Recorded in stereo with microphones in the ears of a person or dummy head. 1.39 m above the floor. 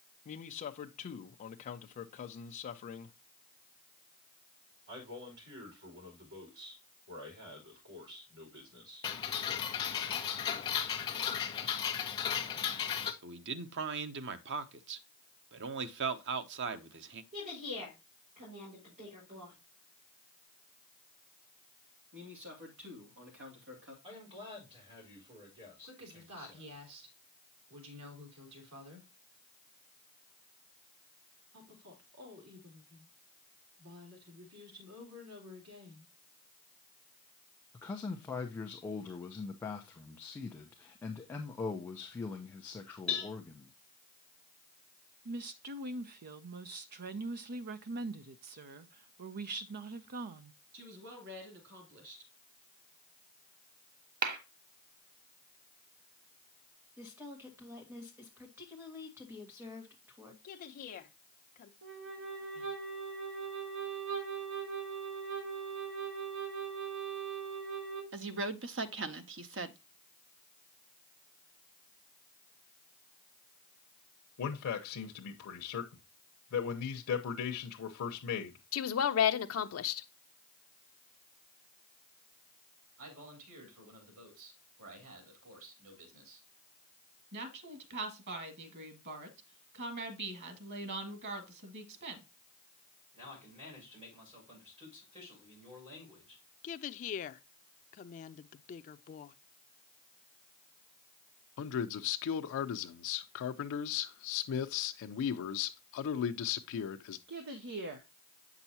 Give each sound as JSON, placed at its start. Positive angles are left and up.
{"t": 0.2, "sound": "a man speaking", "side_deg": 40, "distance_m": 0.8}
{"t": 4.9, "sound": "a man speaking", "side_deg": -75, "distance_m": 5.0}
{"t": 9.0, "sound": "ticking", "side_deg": 20, "distance_m": 0.9}
{"t": 13.2, "sound": "a man speaking", "side_deg": -60, "distance_m": 0.7}
{"t": 17.3, "sound": "a woman speaking", "side_deg": -45, "distance_m": 4.5}
{"t": 22.1, "sound": "a man speaking", "side_deg": -70, "distance_m": 2.5}
{"t": 24.0, "sound": "a man speaking", "side_deg": -35, "distance_m": 4.5}
{"t": 25.8, "sound": "a woman speaking", "side_deg": -85, "distance_m": 3.5}
{"t": 31.5, "sound": "a woman speaking", "side_deg": -85, "distance_m": 3.5}
{"t": 37.7, "sound": "a man speaking", "side_deg": 10, "distance_m": 0.7}
{"t": 43.1, "sound": "a cowbell", "side_deg": 0, "distance_m": 3.5}
{"t": 45.2, "sound": "a woman speaking", "side_deg": -50, "distance_m": 0.5}
{"t": 50.7, "sound": "a woman speaking", "side_deg": -60, "distance_m": 3.0}
{"t": 54.2, "sound": "a clap", "side_deg": -45, "distance_m": 1.3}
{"t": 57.0, "sound": "a woman speaking", "side_deg": -15, "distance_m": 2.0}
{"t": 60.4, "sound": "a woman speaking", "side_deg": 45, "distance_m": 1.1}
{"t": 61.8, "sound": "a flute", "side_deg": -70, "distance_m": 1.3}
{"t": 68.1, "sound": "a woman speaking", "side_deg": -50, "distance_m": 0.6}
{"t": 74.4, "sound": "a man speaking", "side_deg": 85, "distance_m": 0.9}
{"t": 78.7, "sound": "a woman speaking", "side_deg": 70, "distance_m": 0.8}
{"t": 83.0, "sound": "a man speaking", "side_deg": -75, "distance_m": 3.5}
{"t": 87.3, "sound": "a woman speaking", "side_deg": -55, "distance_m": 1.9}
{"t": 93.1, "sound": "a man speaking", "side_deg": -35, "distance_m": 6.0}
{"t": 96.6, "sound": "a woman speaking", "side_deg": 40, "distance_m": 0.5}
{"t": 101.6, "sound": "a man speaking", "side_deg": 65, "distance_m": 0.7}
{"t": 107.3, "sound": "a woman speaking", "side_deg": -65, "distance_m": 0.8}